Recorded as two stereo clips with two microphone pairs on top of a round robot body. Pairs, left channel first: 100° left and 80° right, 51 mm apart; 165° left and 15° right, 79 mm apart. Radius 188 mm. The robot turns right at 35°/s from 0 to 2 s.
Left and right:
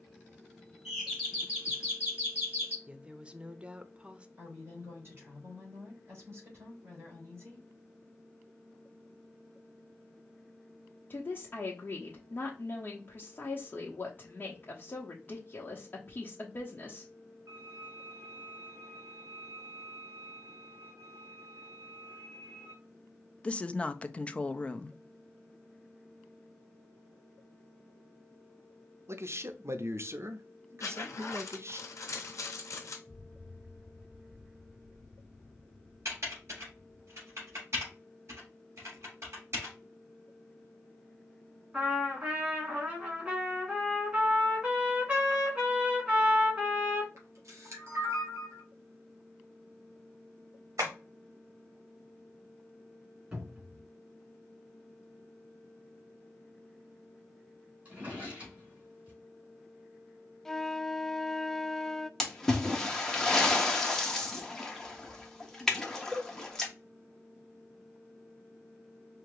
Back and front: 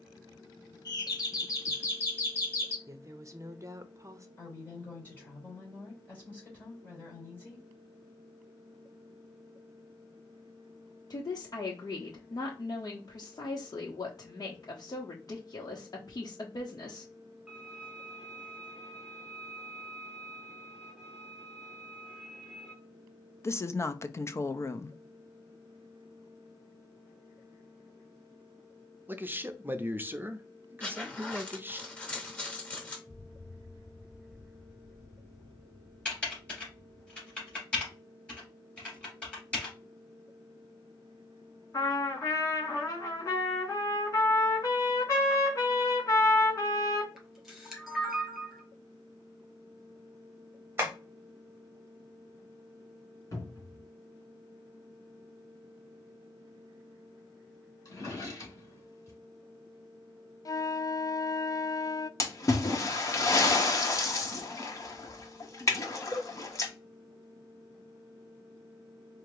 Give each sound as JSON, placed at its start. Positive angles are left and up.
{"t": 0.8, "sound": "a doorbell", "azimuth_deg": -175, "distance_m": 2.5}
{"t": 2.9, "sound": "a woman speaking", "azimuth_deg": -10, "distance_m": 0.8}
{"t": 4.4, "sound": "a woman speaking", "azimuth_deg": -125, "distance_m": 3.0}
{"t": 11.1, "sound": "a woman speaking", "azimuth_deg": 135, "distance_m": 1.2}
{"t": 17.5, "sound": "a violin", "azimuth_deg": -95, "distance_m": 1.2}
{"t": 23.4, "sound": "a woman speaking", "azimuth_deg": 140, "distance_m": 0.7}
{"t": 29.1, "sound": "a man speaking", "azimuth_deg": -75, "distance_m": 0.7}
{"t": 30.8, "sound": "a zipper", "azimuth_deg": 90, "distance_m": 1.4}
{"t": 33.1, "sound": "an explosion", "azimuth_deg": -135, "distance_m": 2.0}
{"t": 36.0, "sound": "typing on a keyboard", "azimuth_deg": -115, "distance_m": 2.5}
{"t": 41.7, "sound": "a trumpet", "azimuth_deg": -150, "distance_m": 3.0}
{"t": 47.2, "sound": "a camera shutter", "azimuth_deg": -105, "distance_m": 2.5}
{"t": 50.8, "sound": "tapping", "azimuth_deg": -75, "distance_m": 0.7}
{"t": 53.3, "sound": "a cupboard door", "azimuth_deg": -155, "distance_m": 2.5}
{"t": 57.9, "sound": "a drawer", "azimuth_deg": -145, "distance_m": 3.0}
{"t": 60.5, "sound": "a flute", "azimuth_deg": 170, "distance_m": 0.5}
{"t": 62.2, "sound": "a splash", "azimuth_deg": 165, "distance_m": 1.5}